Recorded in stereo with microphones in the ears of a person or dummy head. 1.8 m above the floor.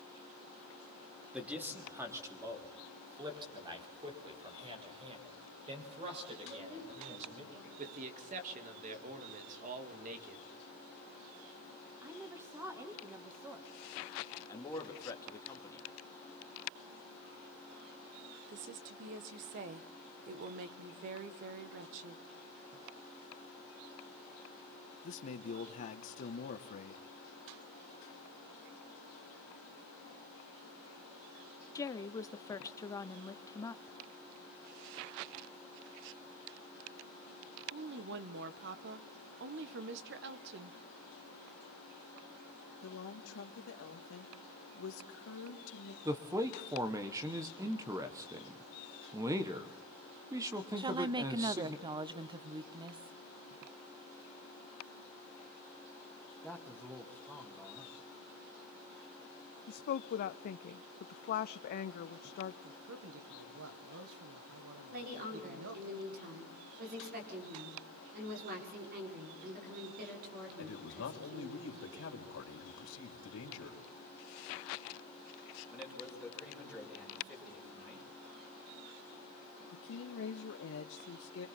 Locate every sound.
1.3 s a man speaking: 5° right (ahead or behind), 2.5 m; by 7.4 s 35° right (ahead or behind), 7 m
6.4 s a woman speaking: 50° right (ahead or behind), 9.5 m
7.8 s a man speaking: 40° right (ahead or behind), 2 m
12.0 s a woman speaking: 15° right (ahead or behind), 1.4 m
14.5 s a man speaking: 20° left (ahead or behind), 3 m
18.5 s a woman speaking: 50° right (ahead or behind), 0.9 m
25.0 s a man speaking: 35° left (ahead or behind), 1.1 m
31.8 s a woman speaking: 15° left (ahead or behind), 0.7 m
37.7 s a woman speaking: 60° right (ahead or behind), 1.1 m
42.8 s a woman speaking: 80° left, 3 m
46.0 s a man speaking: 20° right (ahead or behind), 1.0 m
50.8 s a woman speaking: 25° right (ahead or behind), 0.9 m
56.4 s a man speaking: 5° right (ahead or behind), 1.6 m
59.7 s a woman speaking: 50° left (ahead or behind), 0.6 m
62.6 s a man speaking: 80° right, 1.7 m
64.9 s a woman speaking: 50° right (ahead or behind), 6 m
70.6 s a man speaking: 80° left, 3.5 m
75.7 s a man speaking: 5° right (ahead or behind), 7.5 m
79.7 s a woman speaking: 55° left (ahead or behind), 1.2 m